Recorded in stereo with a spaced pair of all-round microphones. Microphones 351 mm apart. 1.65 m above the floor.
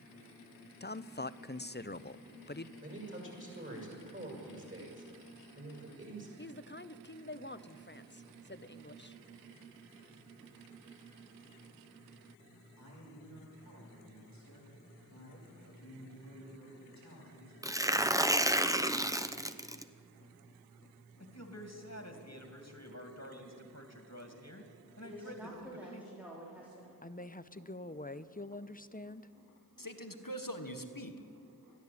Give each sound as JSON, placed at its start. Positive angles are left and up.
{"t": 0.8, "sound": "a man speaking", "side_deg": 30, "distance_m": 0.6}
{"t": 2.8, "sound": "a man speaking", "side_deg": -35, "distance_m": 6.5}
{"t": 6.4, "sound": "a woman speaking", "side_deg": 30, "distance_m": 0.8}
{"t": 12.8, "sound": "a man speaking", "side_deg": 50, "distance_m": 10.0}
{"t": 17.6, "sound": "tearing paper", "side_deg": -10, "distance_m": 0.8}
{"t": 21.2, "sound": "a man speaking", "side_deg": 50, "distance_m": 2.5}
{"t": 25.0, "sound": "a woman speaking", "side_deg": -5, "distance_m": 3.5}
{"t": 27.0, "sound": "a woman speaking", "side_deg": 25, "distance_m": 0.6}
{"t": 29.8, "sound": "a man speaking", "side_deg": 70, "distance_m": 1.6}